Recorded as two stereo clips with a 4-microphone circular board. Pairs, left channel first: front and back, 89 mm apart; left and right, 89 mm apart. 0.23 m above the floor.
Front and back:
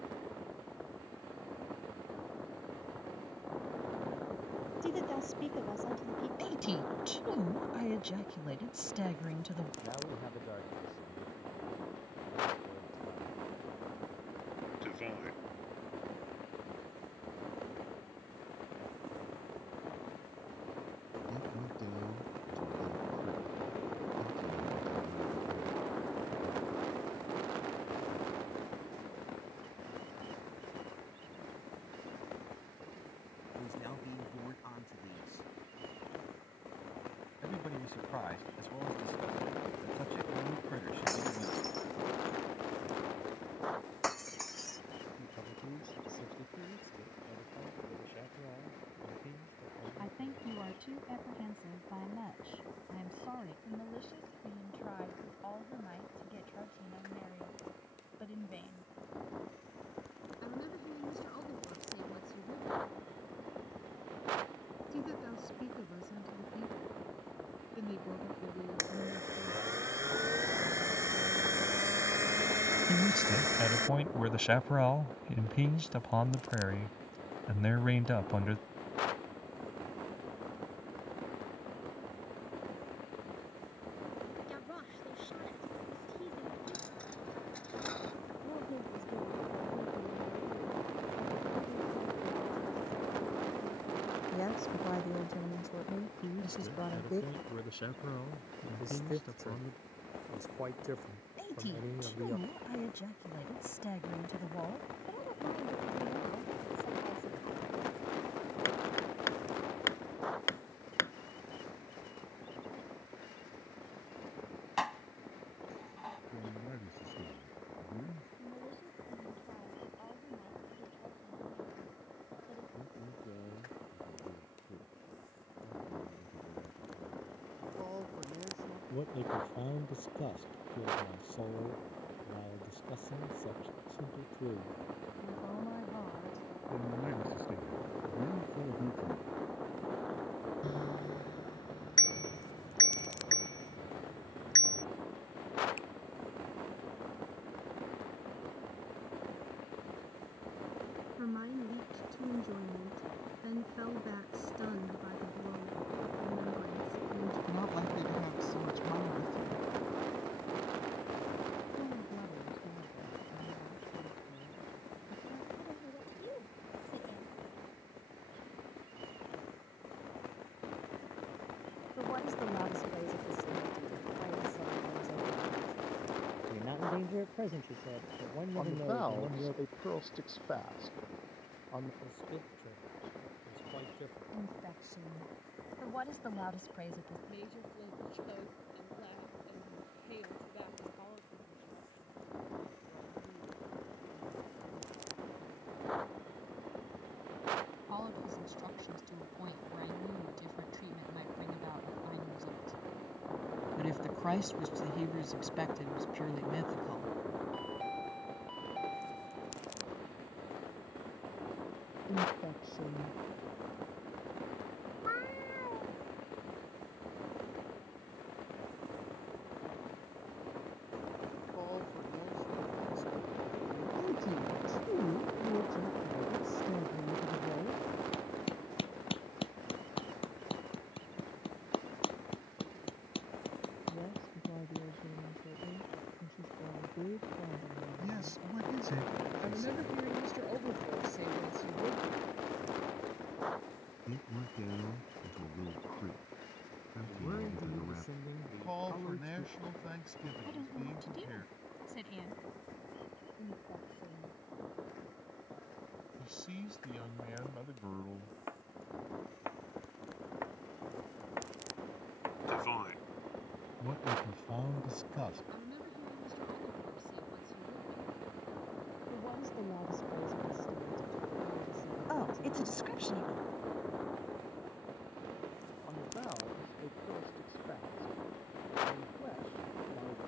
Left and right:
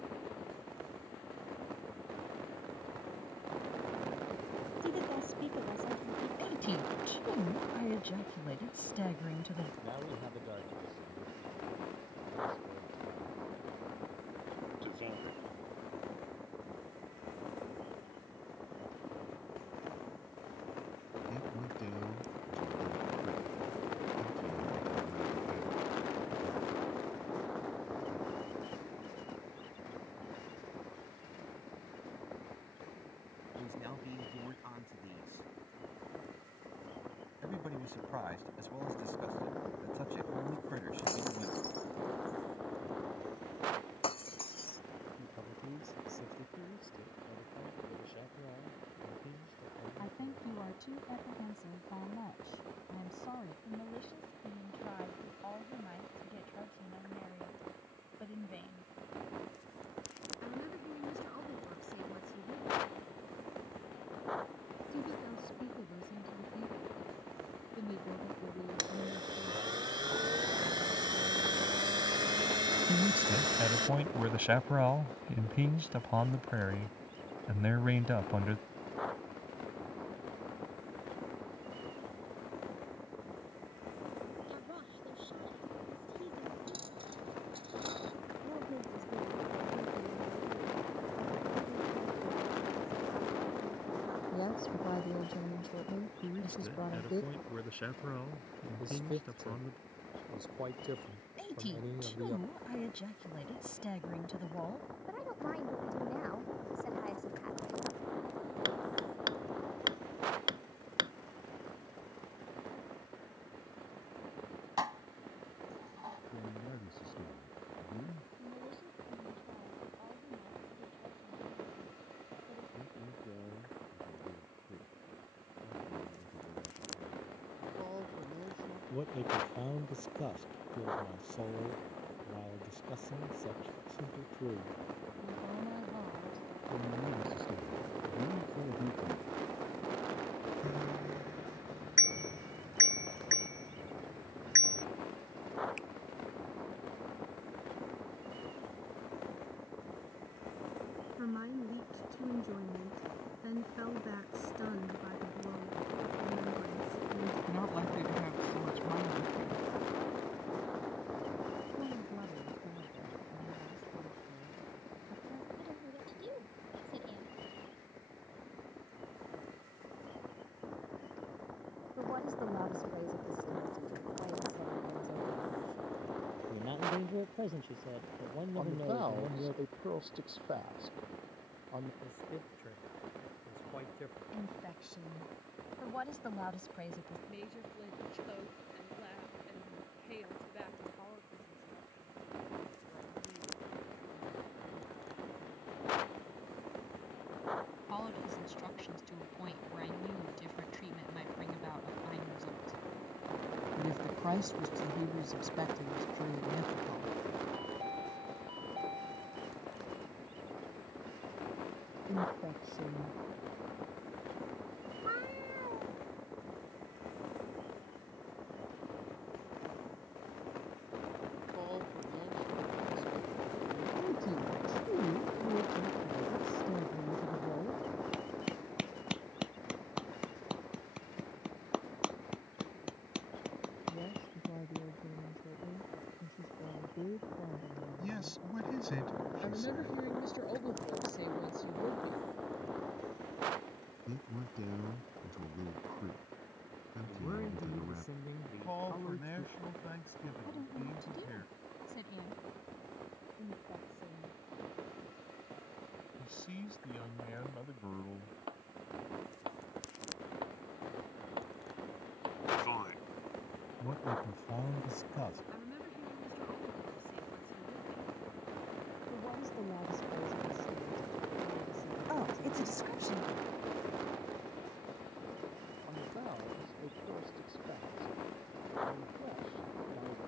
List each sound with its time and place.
4.8 s a woman speaking: 90° right
6.4 s a woman speaking: 115° left
9.8 s a man speaking: 55° right
14.8 s a man speaking: 100° right
21.3 s a man speaking: 175° left
33.6 s a man speaking: 40° right
37.4 s a man speaking: 55° right
41.1 s breaking glass: 90° left
45.2 s a man speaking: 35° right
46.6 s a man speaking: 65° left
50.0 s a woman speaking: 110° left
53.6 s a woman speaking: 50° left
60.4 s a woman speaking: 35° right
64.9 s a woman speaking: 95° left
68.8 s a blender: 120° right
72.9 s a man speaking: 65° right
84.5 s a woman speaking: 85° right
86.7 s a dropped coin: 75° right
88.4 s a woman speaking: 45° right
94.3 s a woman speaking: 60° left
96.2 s a man speaking: 15° left
98.8 s a man speaking: 120° right
101.4 s a woman speaking: 25° left
105.1 s a woman speaking: 5° right
108.7 s hammering: 60° right
114.8 s dishes clattering: 95° right
116.3 s a man speaking: 60° left
118.4 s a woman speaking: 70° right
122.7 s a man speaking: 10° left
127.6 s a man speaking: 125° right
128.9 s a man speaking: 5° left
135.2 s a woman speaking: 60° right
136.7 s a man speaking: 110° right
140.6 s a bicycle bell: 35° right
145.8 s a finger snap: 5° right
151.2 s a woman speaking: 140° right
157.5 s a woman speaking: 25° left
161.7 s a woman speaking: 30° right
165.6 s a woman speaking: 65° right
172.0 s a woman speaking: 55° right
176.5 s a man speaking: 120° right
178.6 s a man speaking: 80° right
182.0 s a man speaking: 20° left
184.3 s a woman speaking: 170° right
185.8 s a woman speaking: 40° left
187.3 s a woman speaking: 5° right
191.0 s a woman speaking: 30° left
197.9 s a woman speaking: 175° left
203.8 s a woman speaking: 90° right
207.5 s a chime: 85° right
212.1 s a woman speaking: 40° right
215.1 s a cat meowing: 55° right
221.3 s a man speaking: 55° right
224.0 s a woman speaking: 50° left
228.1 s a clap: 10° right
233.9 s a woman speaking: 40° left
238.0 s a man speaking: 175° right
239.4 s a woman speaking: 130° left
244.1 s a man speaking: 55° right
247.1 s a man speaking: 40° left
248.4 s a man speaking: 110° left
250.4 s a woman speaking: 90° left
253.4 s a woman speaking: 30° right
256.2 s a man speaking: 125° left
258.5 s chopping: 115° right
262.5 s a man speaking: 50° left
263.8 s a man speaking: 110° left
265.5 s a woman speaking: 155° right
269.1 s a woman speaking: 45° left
272.1 s a woman speaking: 75° right
275.8 s a man speaking: 75° right